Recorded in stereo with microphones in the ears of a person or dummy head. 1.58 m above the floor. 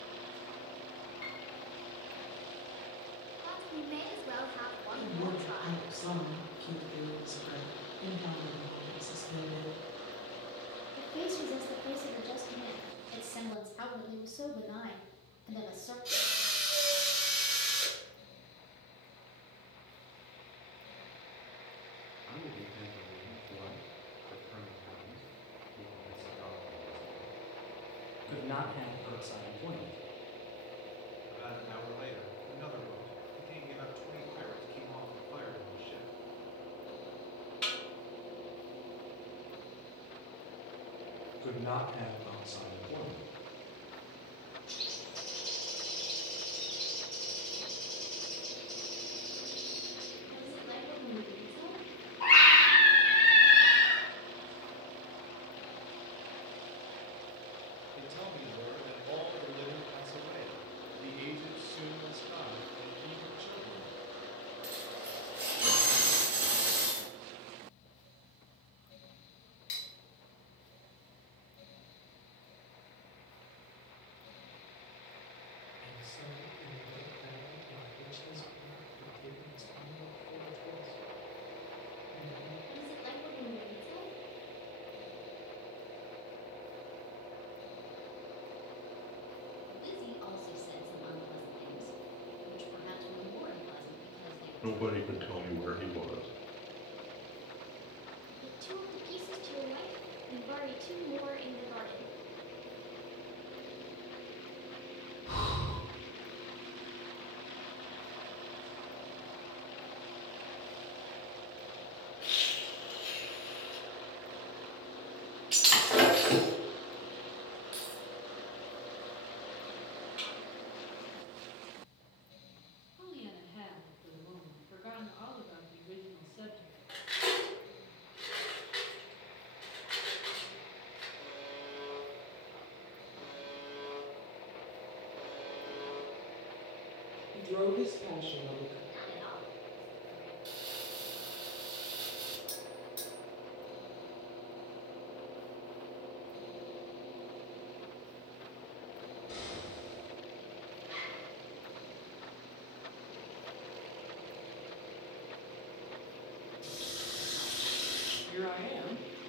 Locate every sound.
1.2 s a piano: 25° left (ahead or behind), 0.6 m
3.4 s a woman speaking: 45° right (ahead or behind), 0.6 m
5.0 s a woman speaking: 60° left (ahead or behind), 1.5 m
11.0 s a woman speaking: 20° left (ahead or behind), 0.6 m
16.1 s a drill: centre (ahead or behind), 1.6 m
22.3 s a man speaking: 5° left (ahead or behind), 1.0 m
28.3 s a man speaking: 30° left (ahead or behind), 0.6 m
31.3 s a man speaking: 10° left (ahead or behind), 1.3 m
37.6 s a snare drum: 5° left (ahead or behind), 1.6 m
41.4 s a man speaking: 65° left (ahead or behind), 0.8 m
44.7 s a bird: centre (ahead or behind), 1.3 m
50.3 s a woman speaking: 80° left, 1.3 m
52.2 s a scream: 75° left (ahead or behind), 1.8 m
58.0 s a man speaking: 35° right (ahead or behind), 0.6 m
64.6 s a dropped coin: 15° right (ahead or behind), 1.0 m
69.7 s cutlery clinking: 45° left (ahead or behind), 1.0 m
75.8 s a man speaking: 40° left (ahead or behind), 1.2 m
82.7 s a woman speaking: 35° left (ahead or behind), 1.5 m
89.7 s a woman speaking: 80° left, 1.2 m
94.6 s a man speaking: 5° left (ahead or behind), 0.8 m
98.4 s a woman speaking: 45° right (ahead or behind), 0.8 m
105.2 s breathing: 85° left, 1.9 m
112.2 s laughter: 45° left (ahead or behind), 0.8 m
115.5 s breaking glass: 5° right (ahead or behind), 1.2 m
117.7 s keys jangling: 10° right (ahead or behind), 1.3 m
120.2 s a snare drum: 10° right (ahead or behind), 1.4 m
123.0 s a woman speaking: 25° left (ahead or behind), 1.2 m
126.9 s cutlery clinking: 5° left (ahead or behind), 1.3 m
131.2 s a buzzer: 10° right (ahead or behind), 1.8 m
137.3 s a woman speaking: 30° right (ahead or behind), 0.6 m
138.9 s a woman speaking: 75° left (ahead or behind), 1.2 m
140.4 s crumpling: 25° right (ahead or behind), 0.6 m
142.5 s a bell: 10° left (ahead or behind), 1.4 m
149.3 s an explosion: 65° left (ahead or behind), 1.9 m
150.8 s a zipper: 10° right (ahead or behind), 1.5 m
156.6 s a running tap: 55° left (ahead or behind), 1.5 m
158.3 s a woman speaking: 20° left (ahead or behind), 0.7 m